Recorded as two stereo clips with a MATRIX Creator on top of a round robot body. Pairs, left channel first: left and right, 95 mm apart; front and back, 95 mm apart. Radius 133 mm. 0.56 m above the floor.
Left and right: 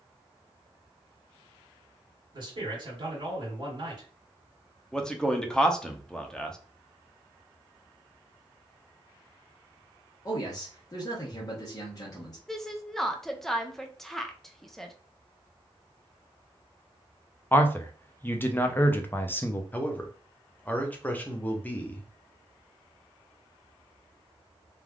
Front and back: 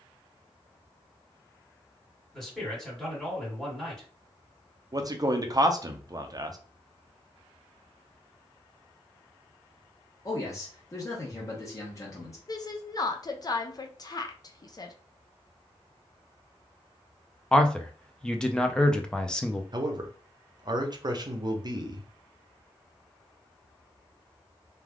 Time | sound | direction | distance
2.3 | a man speaking | 85° right | 2.0 m
4.9 | a man speaking | 170° left | 0.7 m
10.2 | a man speaking | 50° left | 1.1 m
12.5 | a woman speaking | 5° left | 0.7 m
17.5 | a man speaking | 70° left | 0.7 m
19.7 | a man speaking | 160° left | 0.8 m